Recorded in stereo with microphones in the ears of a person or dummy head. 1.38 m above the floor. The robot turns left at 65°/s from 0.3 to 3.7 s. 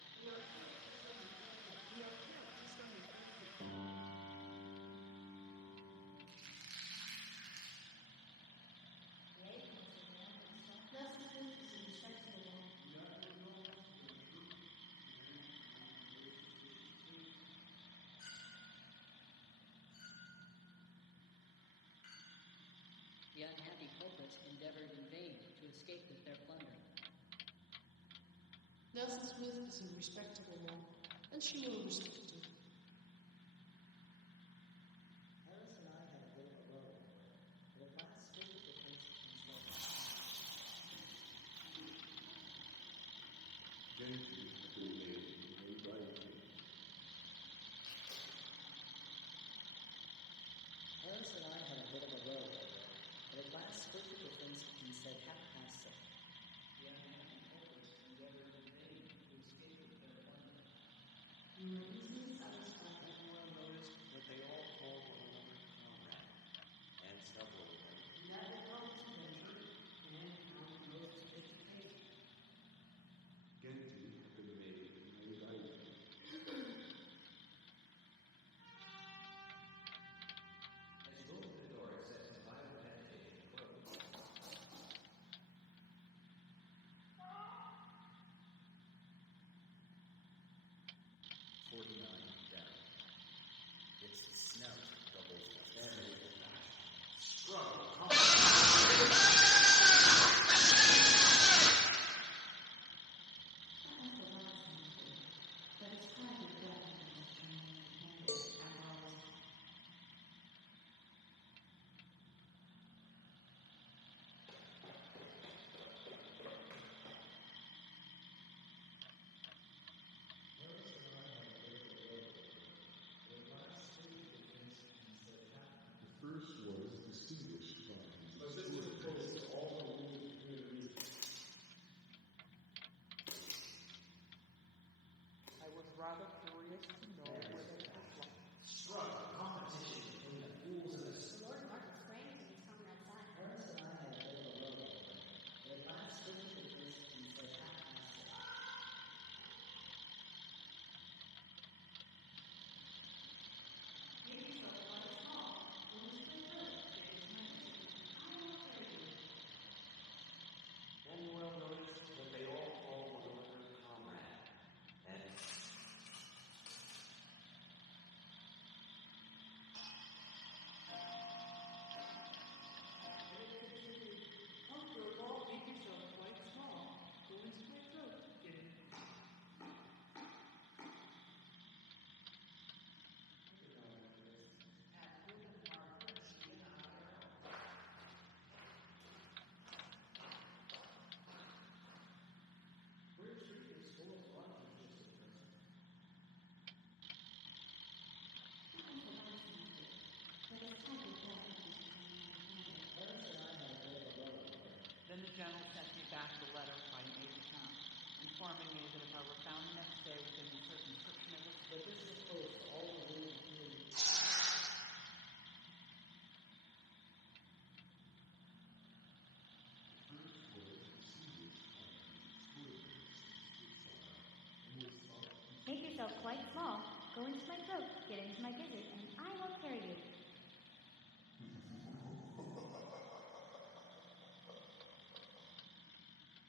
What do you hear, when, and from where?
0.1 s a woman speaking: 90° right, 1.0 m; by 1.8 s 170° left, 1.0 m
1.9 s a woman speaking: 20° right, 0.5 m; by 3.5 s 125° right, 0.5 m
3.6 s a piano: 20° right (ahead or behind), 0.8 m; by 6.2 s 25° right (ahead or behind), 0.8 m
6.3 s a squeak: 45° right (ahead or behind), 0.6 m
9.3 s a woman speaking: 35° left (ahead or behind), 1.1 m
10.9 s a woman speaking: 5° right (ahead or behind), 1.4 m
12.8 s a man speaking: 55° right (ahead or behind), 1.8 m
18.2 s a clink: 40° left (ahead or behind), 0.7 m
23.3 s a man speaking: 50° left (ahead or behind), 0.6 m
28.9 s a woman speaking: 50° right (ahead or behind), 0.7 m
35.5 s a man speaking: 60° left (ahead or behind), 0.7 m
39.5 s chewing: 55° right (ahead or behind), 1.6 m
43.9 s a man speaking: 80° right, 0.9 m
47.8 s tape being pulled: 25° left (ahead or behind), 1.5 m
51.0 s a man speaking: 35° left (ahead or behind), 0.7 m
56.8 s a man speaking: 45° right (ahead or behind), 2.5 m
61.6 s a woman speaking: centre (ahead or behind), 1.6 m
63.0 s a man speaking: 65° left (ahead or behind), 0.6 m
68.2 s a man speaking: 85° right, 1.8 m
73.6 s a man speaking: 60° right (ahead or behind), 0.8 m
76.2 s throat clearing: 45° right (ahead or behind), 3 m
78.6 s a trumpet: 70° right (ahead or behind), 2.5 m
81.0 s a man speaking: 25° right (ahead or behind), 1.4 m
83.8 s running footsteps: 10° left (ahead or behind), 2.5 m; by 84.9 s 15° right (ahead or behind), 2 m
87.2 s a cat meowing: 5° left (ahead or behind), 0.7 m
91.6 s a man speaking: 10° right (ahead or behind), 1.0 m
95.7 s a man speaking: 50° right (ahead or behind), 1.9 m
98.1 s a scream: 5° left (ahead or behind), 0.7 m
103.8 s a woman speaking: 35° right (ahead or behind), 1.5 m
108.3 s a cowbell: 5° left (ahead or behind), 0.5 m
114.5 s footsteps: centre (ahead or behind), 2 m; by 117.3 s 40° right (ahead or behind), 1.8 m
120.6 s a man speaking: 40° right (ahead or behind), 3 m
126.0 s a man speaking: 55° right (ahead or behind), 0.7 m
128.4 s a man speaking: 80° right, 2.5 m
131.0 s a camera shutter: 15° left (ahead or behind), 1.0 m
135.6 s a woman speaking: 15° right (ahead or behind), 0.5 m
137.2 s a man speaking: 35° right (ahead or behind), 1.1 m
141.3 s a woman speaking: 10° right (ahead or behind), 0.9 m
143.3 s a man speaking: 30° right (ahead or behind), 2 m
148.2 s a cat meowing: 75° right (ahead or behind), 2.5 m
154.2 s a woman speaking: 70° right (ahead or behind), 3 m
161.0 s a man speaking: 15° left (ahead or behind), 1.4 m
165.3 s cutlery clinking: 35° left (ahead or behind), 0.6 m
169.3 s ticking: 65° right (ahead or behind), 3 m
173.3 s a woman speaking: 15° left (ahead or behind), 1.2 m
175.5 s a woman speaking: 60° left (ahead or behind), 0.7 m
178.8 s chopping: 15° left (ahead or behind), 2.5 m
183.5 s a man speaking: 65° right (ahead or behind), 2.0 m
184.9 s a woman speaking: 45° right (ahead or behind), 2.5 m
187.4 s footsteps: 20° right (ahead or behind), 1.4 m; by 192.0 s 60° right (ahead or behind), 3.5 m
193.2 s a man speaking: 20° right (ahead or behind), 1.0 m
198.7 s a woman speaking: 60° right (ahead or behind), 1.6 m
202.9 s a man speaking: 40° right (ahead or behind), 2.5 m
205.1 s a woman speaking: 10° right (ahead or behind), 0.6 m
211.7 s a man speaking: 5° left (ahead or behind), 0.7 m
213.9 s tearing paper: 75° right (ahead or behind), 2 m
219.9 s a man speaking: 5° left (ahead or behind), 2.5 m
225.7 s a woman speaking: 5° left (ahead or behind), 0.5 m
231.4 s laughter: 15° left (ahead or behind), 1.6 m